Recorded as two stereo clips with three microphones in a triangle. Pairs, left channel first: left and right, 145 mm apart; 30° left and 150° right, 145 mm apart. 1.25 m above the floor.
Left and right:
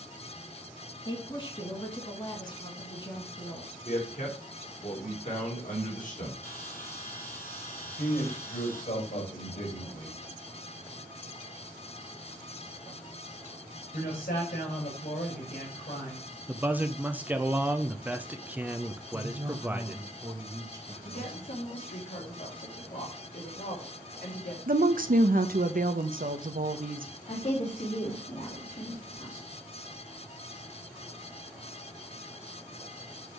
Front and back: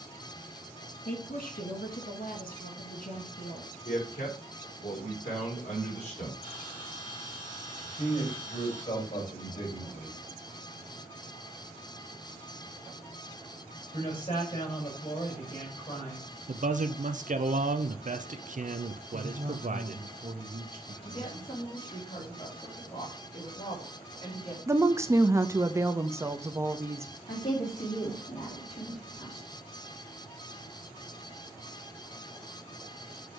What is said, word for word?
They pushed it over to the lattice work of the junk field. We have kept what we found under the stone. Phoenix drew itself up indignantly. Bruno sat down on the floor and began crying. The buzzard must get along the best it can with what is provided. To get some ministry cards about such a clock, it was all. And to get the monks knew how to avail themselves of all these. I say this to you, Madam Trinity.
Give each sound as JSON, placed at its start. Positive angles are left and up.
{"t": 1.1, "sound": "a woman speaking", "azimuth_deg": 35, "distance_m": 2.5}
{"t": 3.9, "sound": "a man speaking", "azimuth_deg": 65, "distance_m": 4.0}
{"t": 6.4, "sound": "a bell", "azimuth_deg": 85, "distance_m": 3.5}
{"t": 7.8, "sound": "a man speaking", "azimuth_deg": 80, "distance_m": 5.0}
{"t": 13.9, "sound": "a man speaking", "azimuth_deg": 80, "distance_m": 5.0}
{"t": 16.5, "sound": "a man speaking", "azimuth_deg": -170, "distance_m": 0.6}
{"t": 19.1, "sound": "a man speaking", "azimuth_deg": -155, "distance_m": 1.3}
{"t": 21.0, "sound": "a woman speaking", "azimuth_deg": 85, "distance_m": 3.0}
{"t": 24.7, "sound": "a woman speaking", "azimuth_deg": -80, "distance_m": 0.8}
{"t": 27.3, "sound": "a woman speaking", "azimuth_deg": 65, "distance_m": 2.5}